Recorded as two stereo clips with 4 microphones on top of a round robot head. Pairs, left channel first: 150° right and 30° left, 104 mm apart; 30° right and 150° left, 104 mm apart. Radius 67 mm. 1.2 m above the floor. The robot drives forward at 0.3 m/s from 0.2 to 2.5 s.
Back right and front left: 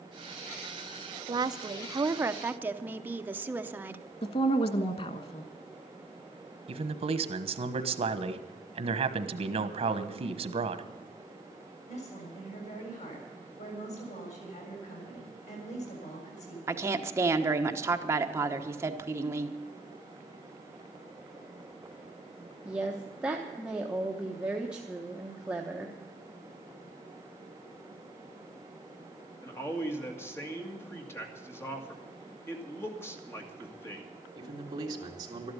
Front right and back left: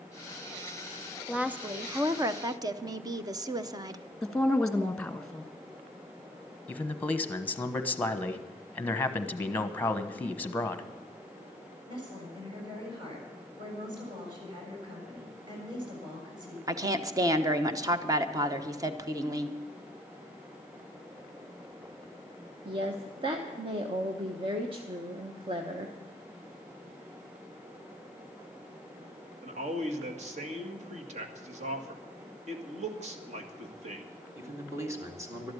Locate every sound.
1.3 s a woman speaking: 70° left, 0.8 m; by 4.0 s 100° left, 0.8 m
4.2 s a woman speaking: 115° right, 1.3 m
6.7 s a man speaking: 40° left, 1.3 m
11.9 s a woman speaking: 165° right, 6.5 m
16.7 s a woman speaking: 95° left, 1.2 m
22.6 s a woman speaking: 110° left, 1.1 m
29.4 s a man speaking: 145° left, 1.9 m
34.4 s a man speaking: 85° left, 2 m